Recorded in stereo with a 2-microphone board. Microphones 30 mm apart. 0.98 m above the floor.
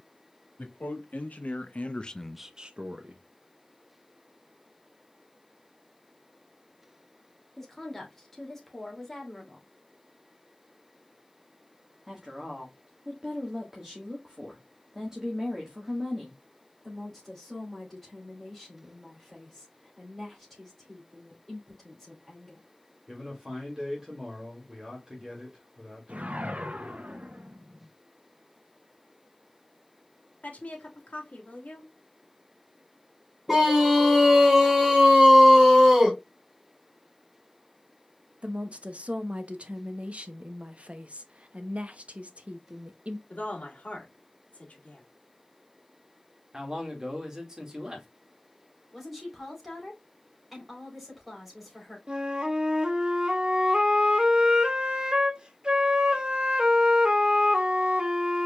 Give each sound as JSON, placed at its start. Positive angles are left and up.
{"t": 0.6, "sound": "a man speaking", "side_deg": 80, "distance_m": 1.9}
{"t": 7.6, "sound": "a woman speaking", "side_deg": 15, "distance_m": 2.0}
{"t": 12.1, "sound": "a woman speaking", "side_deg": -15, "distance_m": 1.5}
{"t": 16.8, "sound": "a woman speaking", "side_deg": 5, "distance_m": 3.0}
{"t": 23.1, "sound": "a man speaking", "side_deg": -20, "distance_m": 2.0}
{"t": 26.1, "sound": "a whoosh", "side_deg": -55, "distance_m": 0.8}
{"t": 30.4, "sound": "a woman speaking", "side_deg": 60, "distance_m": 1.9}
{"t": 33.5, "sound": "a scream", "side_deg": -5, "distance_m": 3.0}
{"t": 38.4, "sound": "a woman speaking", "side_deg": -45, "distance_m": 0.8}
{"t": 43.3, "sound": "a woman speaking", "side_deg": 55, "distance_m": 2.5}
{"t": 46.5, "sound": "a man speaking", "side_deg": -20, "distance_m": 1.8}
{"t": 48.9, "sound": "a woman speaking", "side_deg": 0, "distance_m": 3.5}
{"t": 52.1, "sound": "a flute", "side_deg": -35, "distance_m": 0.9}